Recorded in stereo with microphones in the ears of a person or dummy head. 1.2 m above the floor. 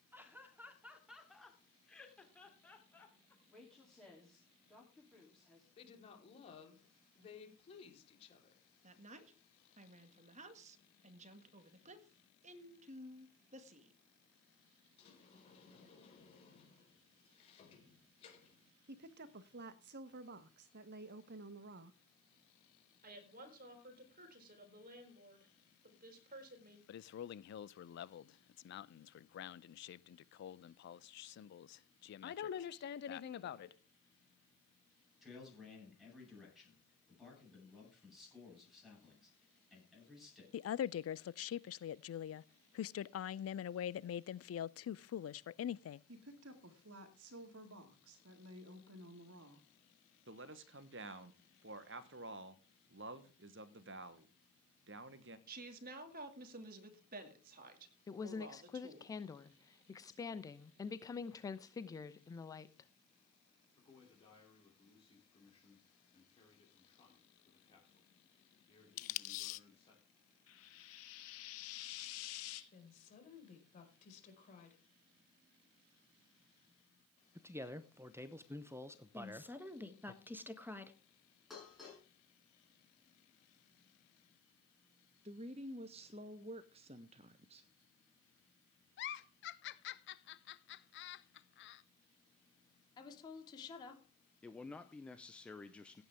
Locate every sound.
0.1 s laughter: 20° right (ahead or behind), 2 m; by 3.4 s 10° left (ahead or behind), 3.5 m
3.5 s a woman speaking: centre (ahead or behind), 3 m
5.8 s a woman speaking: 40° left (ahead or behind), 3.5 m
8.8 s a woman speaking: 35° right (ahead or behind), 2.0 m
15.0 s a sliding door: 40° left (ahead or behind), 5 m
18.9 s a woman speaking: 60° right (ahead or behind), 1.0 m
23.0 s a woman speaking: 50° right (ahead or behind), 4 m
26.9 s a man speaking: 55° left (ahead or behind), 0.5 m
32.2 s a woman speaking: 50° left (ahead or behind), 0.9 m
35.2 s a man speaking: 5° left (ahead or behind), 10 m
40.5 s a woman speaking: 65° left (ahead or behind), 0.5 m
46.1 s a woman speaking: 80° right, 2 m
50.3 s a man speaking: 60° right (ahead or behind), 1.1 m
55.5 s a woman speaking: 45° right (ahead or behind), 2.5 m
58.1 s a woman speaking: 15° left (ahead or behind), 0.9 m
63.8 s a man speaking: 25° left (ahead or behind), 3 m
69.0 s tape being pulled: 55° left (ahead or behind), 0.7 m
70.5 s frying: 85° left, 1.7 m
72.7 s a woman speaking: 50° left (ahead or behind), 5 m
77.3 s a man speaking: 20° right (ahead or behind), 0.7 m
79.1 s a woman speaking: 5° right (ahead or behind), 1.6 m
81.5 s dishes clattering: 5° left (ahead or behind), 8 m
85.2 s a woman speaking: 30° right (ahead or behind), 0.7 m
89.0 s a giggle: 50° left (ahead or behind), 0.6 m
93.0 s a woman speaking: 30° left (ahead or behind), 3.5 m
94.4 s a man speaking: 5° left (ahead or behind), 0.7 m